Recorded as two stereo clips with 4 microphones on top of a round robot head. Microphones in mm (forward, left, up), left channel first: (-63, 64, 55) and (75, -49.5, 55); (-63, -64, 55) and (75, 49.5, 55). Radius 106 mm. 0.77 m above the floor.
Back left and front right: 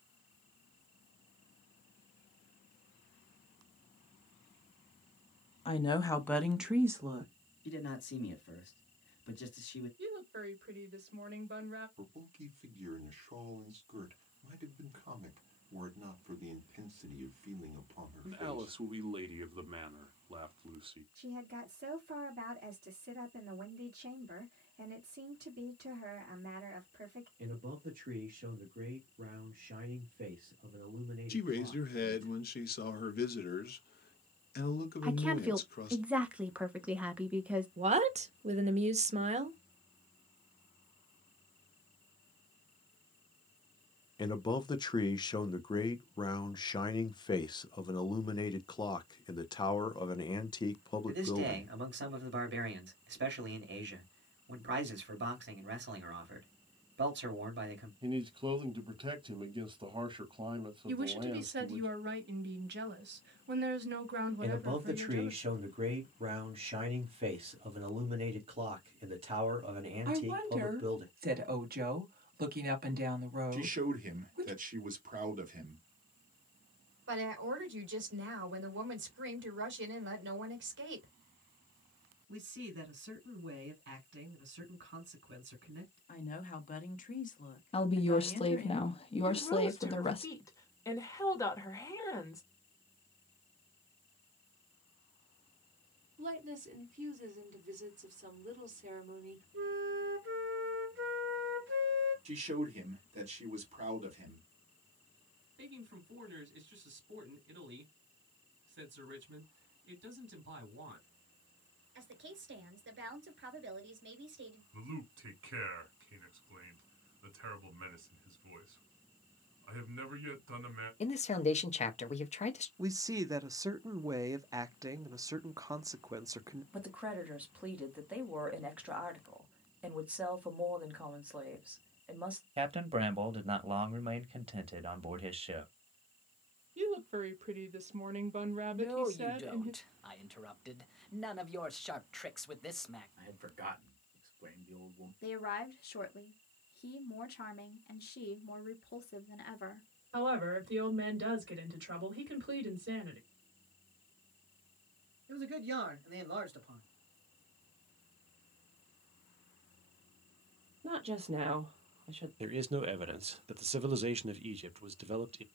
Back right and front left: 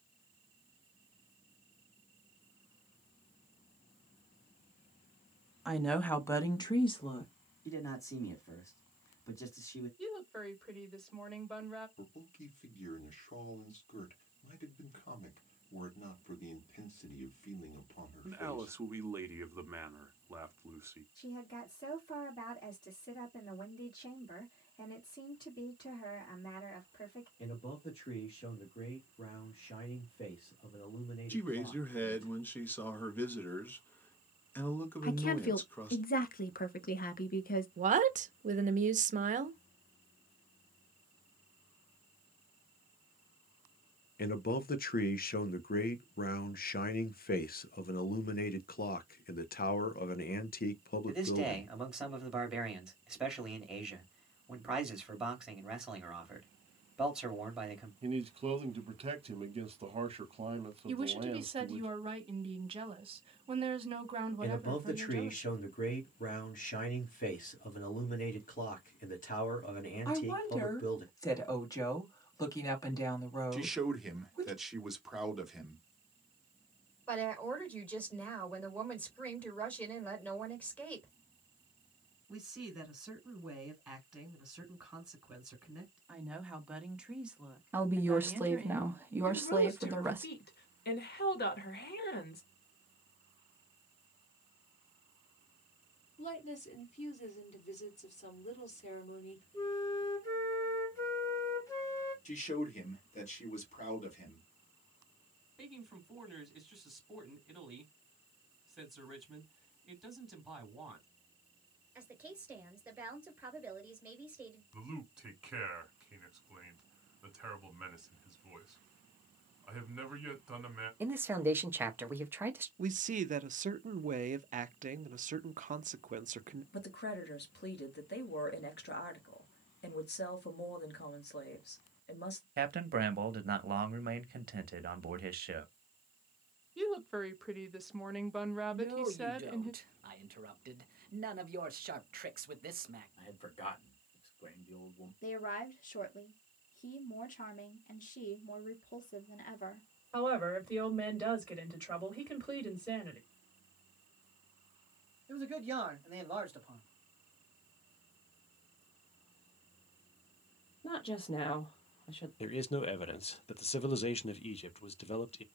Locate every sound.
5.7 s a woman speaking: 125° left, 1.0 m; by 7.3 s 95° right, 1.2 m
7.7 s a man speaking: 145° left, 1.8 m
10.0 s a woman speaking: 55° right, 2 m
12.0 s a man speaking: 95° right, 2.5 m
18.2 s a man speaking: 20° right, 1.0 m
21.1 s a woman speaking: 75° right, 2 m
27.4 s a man speaking: 80° right, 1.5 m
31.3 s a man speaking: 140° left, 1.1 m
35.0 s a woman speaking: 120° right, 0.7 m
37.8 s a woman speaking: 5° left, 0.8 m
44.2 s a man speaking: 160° right, 0.6 m
51.1 s a man speaking: 45° right, 2.0 m
58.0 s a man speaking: 5° left, 1.3 m
60.9 s a woman speaking: 20° right, 1.2 m
64.4 s a man speaking: 95° right, 2 m
70.0 s a woman speaking: 70° right, 1.6 m
73.5 s a man speaking: 50° right, 1.3 m
77.1 s a woman speaking: 60° right, 2.5 m
82.3 s a man speaking: 45° right, 3 m
86.1 s a woman speaking: 120° left, 1.4 m
87.7 s a woman speaking: 110° left, 0.9 m
89.3 s a woman speaking: 150° right, 1.3 m
96.2 s a woman speaking: 90° right, 2.5 m
99.5 s a flute: 70° right, 2.0 m
102.2 s a man speaking: 90° right, 2.5 m
105.6 s a man speaking: 50° right, 3 m
112.0 s a woman speaking: 45° right, 3 m
114.7 s a man speaking: 45° right, 2.5 m
121.0 s a man speaking: 110° left, 0.9 m
122.8 s a man speaking: 25° left, 0.6 m
126.7 s a woman speaking: 120° right, 1.5 m
132.6 s a man speaking: 15° left, 0.9 m
136.8 s a woman speaking: 50° right, 0.8 m
138.7 s a man speaking: 50° left, 1.0 m
143.2 s a man speaking: 85° right, 2 m
145.2 s a woman speaking: 175° left, 1.2 m
150.1 s a woman speaking: 55° right, 2.5 m
155.3 s a man speaking: 40° right, 1.7 m
160.8 s a woman speaking: 90° right, 1.2 m
162.4 s a man speaking: 90° right, 0.6 m